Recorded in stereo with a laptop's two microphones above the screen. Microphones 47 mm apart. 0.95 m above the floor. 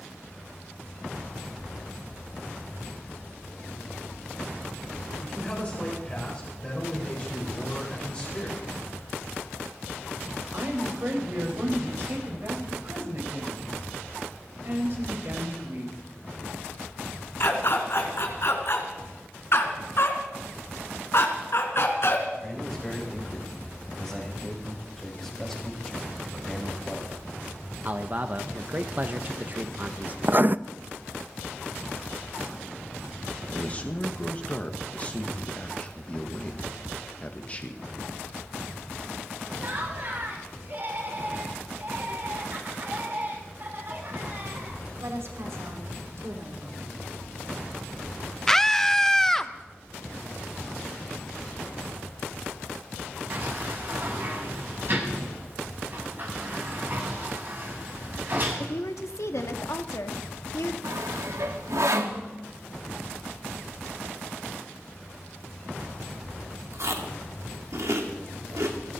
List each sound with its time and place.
5.2 s a man speaking: 30° left (ahead or behind), 4.5 m
10.5 s a woman speaking: 50° right (ahead or behind), 5 m
17.4 s a dog barking: 55° left (ahead or behind), 3 m
22.4 s a man speaking: 10° left (ahead or behind), 5.5 m
27.9 s a man speaking: 35° right (ahead or behind), 0.8 m
30.2 s writing: 40° right (ahead or behind), 0.5 m
33.5 s a man speaking: 30° left (ahead or behind), 1.1 m
39.6 s laughter: 45° right (ahead or behind), 4 m
45.0 s a woman speaking: 65° right (ahead or behind), 3 m
48.5 s a scream: 10° left (ahead or behind), 1.0 m
53.3 s a sliding door: 45° right (ahead or behind), 8 m
58.6 s a woman speaking: 80° left, 1.4 m
60.8 s sawing: 80° right, 1.5 m
66.7 s chewing: 75° right (ahead or behind), 2 m